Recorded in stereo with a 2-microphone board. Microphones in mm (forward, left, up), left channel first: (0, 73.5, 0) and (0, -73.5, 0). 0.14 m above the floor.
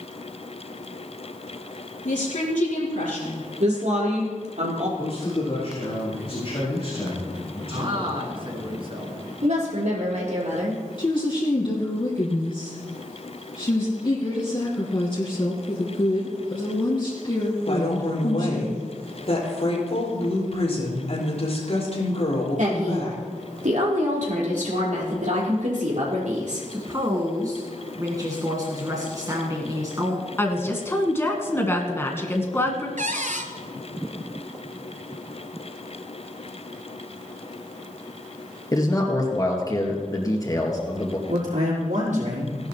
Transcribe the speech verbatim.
The estranging impression. Wyslali Ah, said himself. You must remember, my dear mother. She was ashamed of her wickedness. She was eager to sacrifice herself for the good of the once dear. If I don't run away, that frightful blue prison and the disgusting girl will come back. The only alternatives to our method that I can conceive of are these. Suppose. Rich's voice was rusty sounding in his own. I was just telling Jackson about the match against Blackbird. It is not worthwhile to give the details of the book. What I am wondering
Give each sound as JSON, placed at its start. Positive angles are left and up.
{"t": 2.0, "sound": "a woman speaking", "side_deg": 70, "distance_m": 4.0}
{"t": 3.6, "sound": "a woman speaking", "side_deg": -60, "distance_m": 4.5}
{"t": 5.0, "sound": "a man speaking", "side_deg": 35, "distance_m": 6.0}
{"t": 7.7, "sound": "a man speaking", "side_deg": -40, "distance_m": 2.0}
{"t": 9.4, "sound": "a woman speaking", "side_deg": -60, "distance_m": 5.0}
{"t": 11.0, "sound": "a woman speaking", "side_deg": 35, "distance_m": 2.0}
{"t": 17.7, "sound": "a woman speaking", "side_deg": 50, "distance_m": 5.0}
{"t": 22.6, "sound": "a woman speaking", "side_deg": -65, "distance_m": 5.0}
{"t": 26.7, "sound": "a woman speaking", "side_deg": -25, "distance_m": 1.7}
{"t": 30.4, "sound": "a woman speaking", "side_deg": 20, "distance_m": 1.6}
{"t": 33.0, "sound": "a cupboard door", "side_deg": -65, "distance_m": 0.9}
{"t": 38.7, "sound": "a man speaking", "side_deg": 25, "distance_m": 2.5}
{"t": 41.3, "sound": "a man speaking", "side_deg": -75, "distance_m": 5.5}